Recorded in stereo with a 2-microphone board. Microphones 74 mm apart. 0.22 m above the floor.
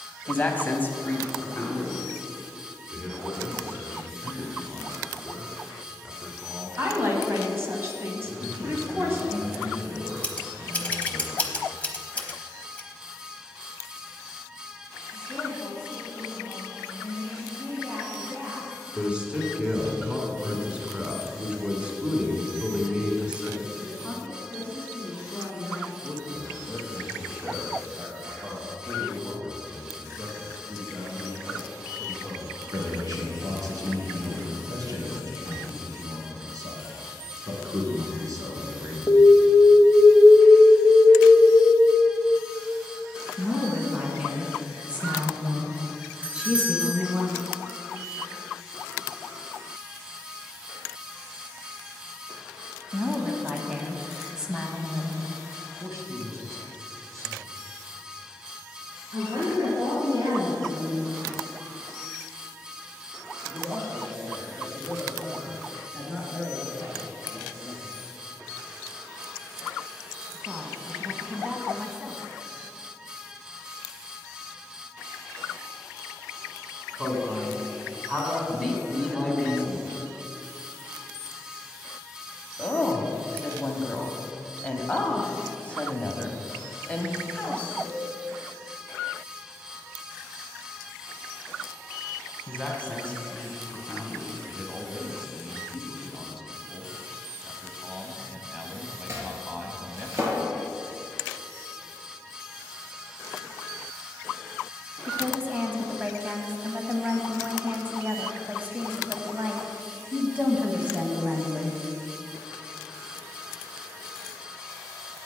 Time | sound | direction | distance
0.3 | a man speaking | 20° left (ahead or behind) | 1.0 m
2.9 | a man speaking | 25° right (ahead or behind) | 2 m
6.8 | a woman speaking | 35° right (ahead or behind) | 1.6 m
8.2 | a man speaking | 65° right (ahead or behind) | 3 m
10.2 | scissors | 20° left (ahead or behind) | 1.0 m
15.1 | a woman speaking | centre (ahead or behind) | 3.5 m
18.9 | a man speaking | 15° right (ahead or behind) | 1.7 m
23.7 | a woman speaking | 20° left (ahead or behind) | 2 m
26.0 | a man speaking | 25° right (ahead or behind) | 1.8 m
32.6 | a man speaking | 50° right (ahead or behind) | 2.5 m
39.1 | an alarm | 10° left (ahead or behind) | 0.7 m
43.4 | a woman speaking | 15° right (ahead or behind) | 2 m
46.2 | a doorbell | 15° right (ahead or behind) | 2 m
52.9 | a woman speaking | 10° right (ahead or behind) | 1.2 m
55.8 | a man speaking | 40° right (ahead or behind) | 2 m
59.1 | a woman speaking | 60° right (ahead or behind) | 3.5 m
63.4 | a man speaking | 5° left (ahead or behind) | 2.5 m
70.3 | a woman speaking | 10° right (ahead or behind) | 1.3 m
77.0 | a man speaking | 10° right (ahead or behind) | 2.0 m
82.6 | a woman speaking | 15° left (ahead or behind) | 1.0 m
87.8 | a cowbell | 5° right (ahead or behind) | 1.1 m
92.5 | a man speaking | 15° left (ahead or behind) | 1.8 m
94.5 | a man speaking | 5° right (ahead or behind) | 1.3 m
99.1 | chopping | 35° right (ahead or behind) | 2.5 m
105.1 | a woman speaking | 20° right (ahead or behind) | 1.1 m
110.1 | a woman speaking | 15° right (ahead or behind) | 1.6 m